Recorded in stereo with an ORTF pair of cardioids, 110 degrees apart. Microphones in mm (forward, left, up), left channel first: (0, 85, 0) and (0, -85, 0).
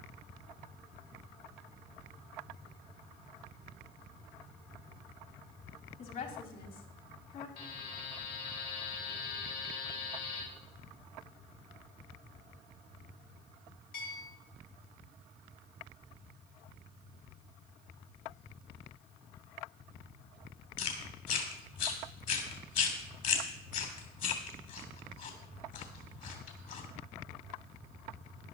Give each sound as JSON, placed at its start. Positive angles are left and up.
{"t": 6.0, "sound": "a woman speaking", "azimuth_deg": 55, "distance_m": 3.5}
{"t": 7.6, "sound": "a buzzer", "azimuth_deg": 60, "distance_m": 4.0}
{"t": 13.9, "sound": "a bell", "azimuth_deg": 65, "distance_m": 3.0}
{"t": 20.8, "sound": "chewing", "azimuth_deg": 50, "distance_m": 3.0}